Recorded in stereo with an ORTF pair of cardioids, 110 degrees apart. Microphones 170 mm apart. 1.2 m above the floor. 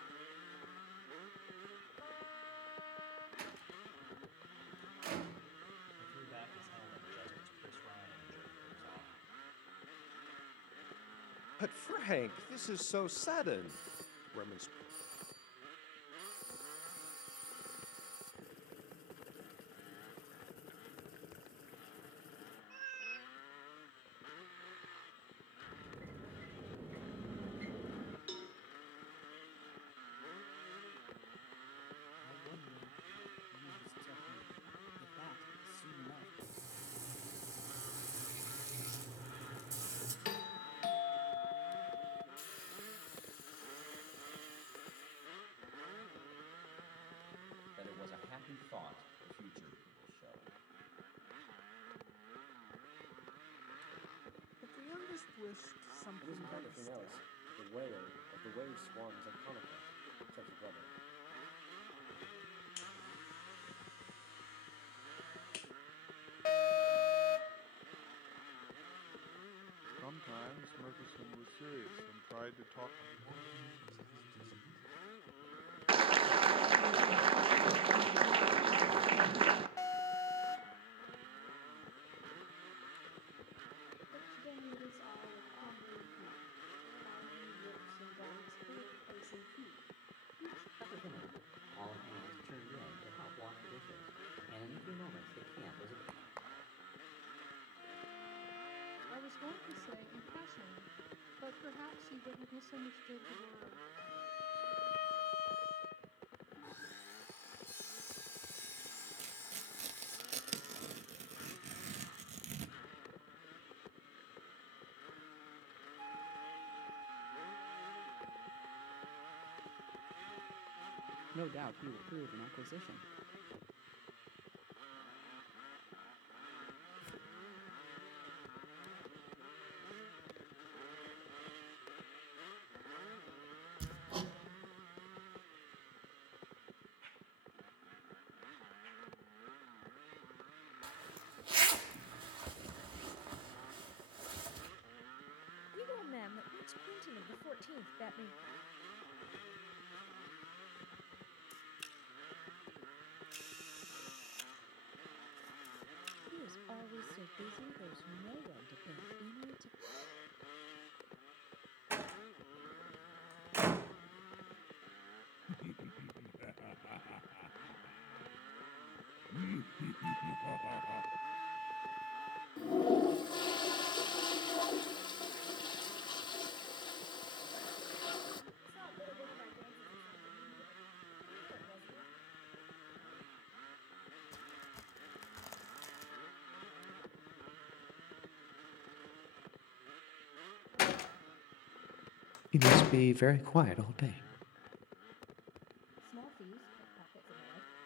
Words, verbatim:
threw back his helmet just as Chris Ryan jerked things off. But Frank, this is so sudden. Remonstrated. That it was a happy thought the future will show. But the youngest wished something better. It isn't anything else. The wail of the wave swarms of Hanukkah, said the brother. Sometimes Murchison was serious and tried to talk. All hands turned in to help wash the dishes, and in a few moments the camp was again. I was going to say impression, but perhaps you would have misunderstood the word. No doubt he will prove an acquisition. You old man that makes printing of the fourteenth bet me. Always so busy, there's no one to pay any attention. You must be very quiet all day.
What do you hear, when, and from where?
2.0 s a trumpet: 25° left, 3.5 m
3.4 s a door slam: 65° right, 1.5 m
6.0 s a man speaking: 40° right, 7 m
11.6 s a man speaking: 50° left, 0.6 m
13.7 s a doorbell: 25° right, 5 m
18.4 s boiling: 65° left, 3.5 m
22.7 s a cat meowing: 50° right, 1.1 m
25.6 s a sliding door: 10° right, 1.1 m
28.3 s a cowbell: 10° right, 5 m
32.2 s a man speaking: 45° left, 1.6 m
36.4 s frying: 20° right, 3.5 m
40.2 s a doorbell: 55° left, 1.3 m
42.4 s a hiss: 65° left, 4 m
47.8 s a man speaking: 25° right, 5.5 m
54.6 s a woman speaking: 15° left, 0.7 m
56.2 s a man speaking: 30° right, 2 m
62.8 s a buzzer: 65° left, 1.1 m
66.5 s an alarm: 55° left, 1.0 m
70.0 s a man speaking: 10° right, 0.6 m
73.0 s a man speaking: 60° right, 6.5 m
75.9 s a clap: 35° right, 1.0 m
79.8 s an alarm: 20° left, 1.0 m
84.1 s a woman speaking: 50° left, 2.5 m
90.8 s a man speaking: straight ahead, 3.5 m
96.1 s a crack: 10° right, 5 m
97.8 s a violin: 60° left, 3 m
99.1 s a woman speaking: 20° right, 2 m
104.0 s a violin: 70° left, 0.9 m
106.5 s sawing: 10° left, 2.5 m
109.2 s tearing paper: 45° right, 1.0 m
116.0 s a flute: 25° right, 0.8 m
121.3 s a man speaking: 45° right, 0.8 m
127.0 s tearing paper: 50° left, 0.6 m
133.8 s hammering: 35° right, 1.6 m
137.0 s a whoosh: 70° right, 5.5 m
140.8 s a zipper: 30° right, 3 m
145.7 s a woman speaking: 65° left, 0.7 m
151.5 s a camera shutter: straight ahead, 4.5 m
156.3 s a woman speaking: 30° right, 0.6 m
159.8 s a gasp: 30° right, 6 m
161.9 s a door slam: 15° right, 0.8 m
165.5 s laughter: 40° left, 0.5 m
170.0 s a flute: straight ahead, 0.5 m
172.6 s a toilet flushing: 25° left, 0.5 m
178.6 s a woman speaking: 10° right, 4.5 m
184.3 s a crack: 15° left, 0.9 m
190.8 s a door slam: 70° left, 0.6 m
192.5 s a man speaking: 55° left, 0.9 m
196.0 s a woman speaking: 50° left, 1.6 m